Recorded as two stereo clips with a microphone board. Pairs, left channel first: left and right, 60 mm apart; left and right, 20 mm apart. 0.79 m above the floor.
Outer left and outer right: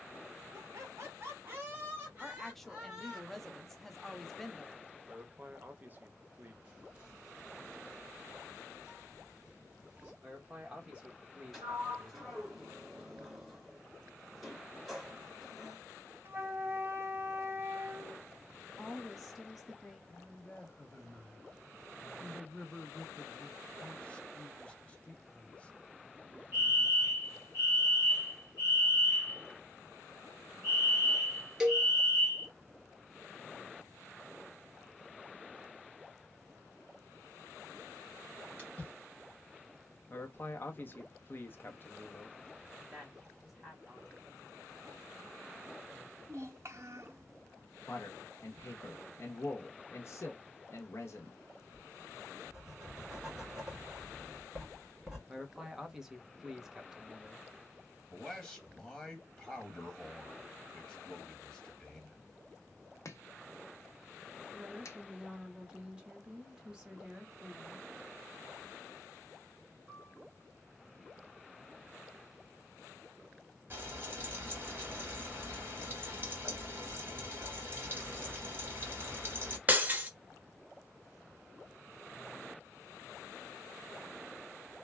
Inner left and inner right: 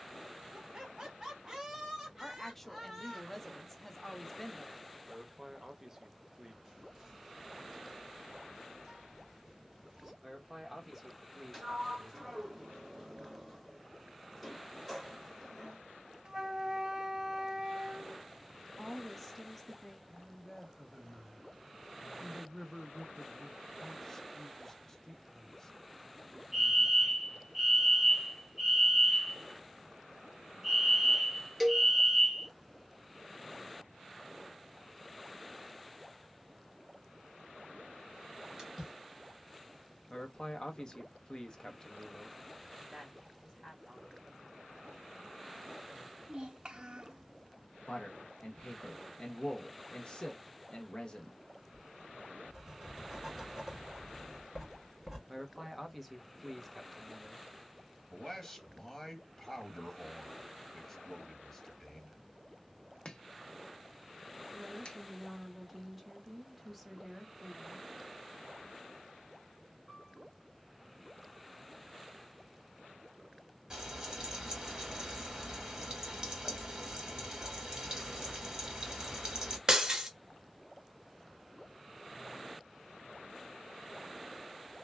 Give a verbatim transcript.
Our actual and legal residence has always been there. That would require obvious you leave. I reply obvious you leave. Always stirs the great. And that other night, when the river rippled with white streamers of streetlights. I reply obviously, please, Captain Nemo. Then, his hat on. Butter, and paper, and wool, and silk, and resin. I reply obviously, please, Captain Nemo. Bless my powder horn, exploded Mister Damon. Letter from the Honorable Jane Champion to Sir Derek Freeman.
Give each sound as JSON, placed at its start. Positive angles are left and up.
{"t": 0.5, "sound": "laughter", "side_deg": -55, "distance_m": 1.5}
{"t": 2.2, "sound": "a woman speaking", "side_deg": 5, "distance_m": 0.5}
{"t": 5.1, "sound": "a man speaking", "side_deg": -30, "distance_m": 0.7}
{"t": 6.6, "sound": "whispering", "side_deg": -20, "distance_m": 1.9}
{"t": 10.2, "sound": "a man speaking", "side_deg": -20, "distance_m": 1.0}
{"t": 11.5, "sound": "a sliding door", "side_deg": 0, "distance_m": 1.9}
{"t": 16.2, "sound": "a flute", "side_deg": -40, "distance_m": 0.7}
{"t": 18.8, "sound": "a woman speaking", "side_deg": -5, "distance_m": 1.1}
{"t": 20.1, "sound": "a man speaking", "side_deg": 20, "distance_m": 0.8}
{"t": 26.5, "sound": "a fire alarm", "side_deg": -40, "distance_m": 2.0}
{"t": 31.6, "sound": "a cowbell", "side_deg": -10, "distance_m": 0.9}
{"t": 38.6, "sound": "a splash", "side_deg": -35, "distance_m": 1.3}
{"t": 40.1, "sound": "a man speaking", "side_deg": 35, "distance_m": 0.8}
{"t": 42.8, "sound": "a woman speaking", "side_deg": -5, "distance_m": 2.0}
{"t": 46.2, "sound": "a child speaking", "side_deg": -55, "distance_m": 0.8}
{"t": 47.9, "sound": "a man speaking", "side_deg": 50, "distance_m": 0.8}
{"t": 51.7, "sound": "writing", "side_deg": -5, "distance_m": 1.9}
{"t": 55.3, "sound": "a man speaking", "side_deg": -5, "distance_m": 0.8}
{"t": 58.1, "sound": "a man speaking", "side_deg": 5, "distance_m": 1.1}
{"t": 63.0, "sound": "chopping", "side_deg": 60, "distance_m": 0.7}
{"t": 64.5, "sound": "a woman speaking", "side_deg": -15, "distance_m": 1.1}
{"t": 69.9, "sound": "a piano", "side_deg": -5, "distance_m": 1.8}
{"t": 73.7, "sound": "frying", "side_deg": -40, "distance_m": 1.8}
{"t": 79.7, "sound": "breaking glass", "side_deg": -30, "distance_m": 0.6}